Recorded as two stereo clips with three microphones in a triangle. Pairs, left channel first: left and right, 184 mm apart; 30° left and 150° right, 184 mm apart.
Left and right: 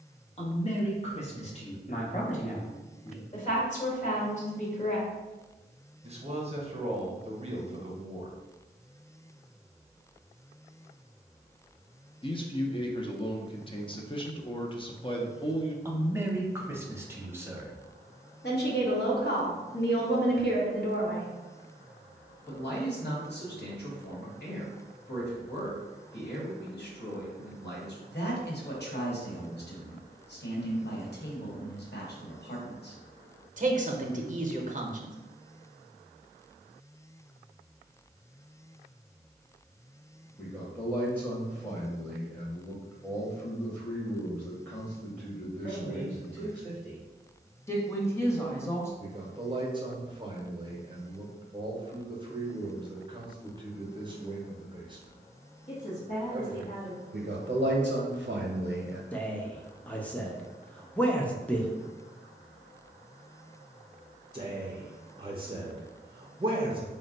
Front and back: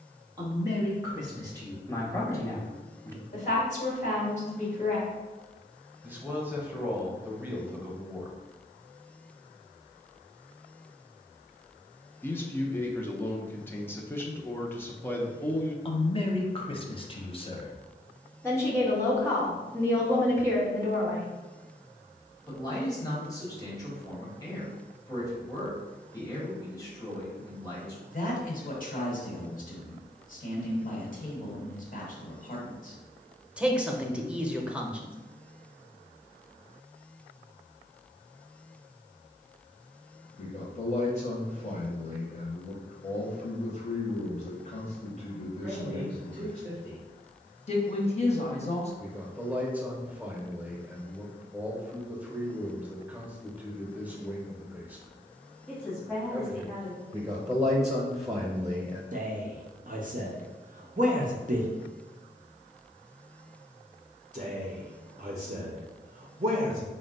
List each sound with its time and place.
0.4 s a man speaking: 145° left, 1.4 m
1.9 s a man speaking: 95° left, 1.0 m
3.3 s a woman speaking: 60° left, 1.2 m
6.0 s a man speaking: 75° right, 0.9 m
12.2 s a man speaking: 95° left, 0.5 m
15.8 s a man speaking: 20° right, 0.6 m
18.4 s a woman speaking: 105° left, 1.2 m
22.5 s a man speaking: 100° left, 1.3 m
28.1 s a man speaking: 70° left, 1.1 m
33.6 s a man speaking: 70° right, 0.6 m
40.4 s a man speaking: 15° left, 0.7 m
45.6 s a man speaking: 135° left, 1.8 m
47.7 s a woman speaking: 25° left, 0.8 m
49.0 s a man speaking: 80° right, 0.8 m
55.7 s a woman speaking: 120° left, 1.1 m
57.1 s a man speaking: 80° right, 0.6 m
59.1 s a man speaking: 175° left, 0.5 m
64.3 s a man speaking: 140° right, 0.6 m